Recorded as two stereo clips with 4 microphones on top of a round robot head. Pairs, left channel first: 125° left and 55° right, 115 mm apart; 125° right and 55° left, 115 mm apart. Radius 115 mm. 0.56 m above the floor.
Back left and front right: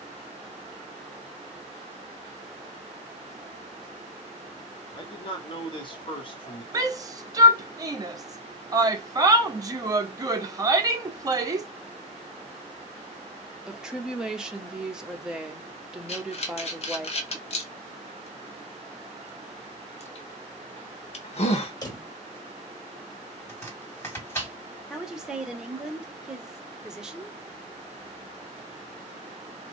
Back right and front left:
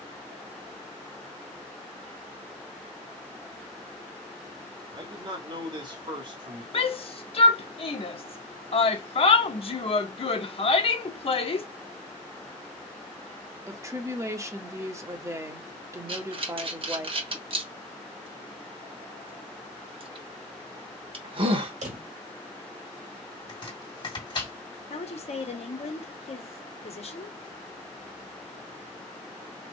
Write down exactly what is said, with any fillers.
I did not know this first from Mister Penis, I found you a good hiding place. Of tribulation these are they, denoted by the wife. How would you say it in England? His position?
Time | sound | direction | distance
4.9 | a man speaking | 90° left | 2 m
6.7 | a shout | 105° right | 1.1 m
13.7 | a woman speaking | 25° left | 1.0 m
16.1 | breathing | 95° left | 1.1 m
21.8 | a drawer | 70° left | 1.5 m
23.5 | chopping | 165° right | 2 m
24.9 | a woman speaking | 140° right | 1.4 m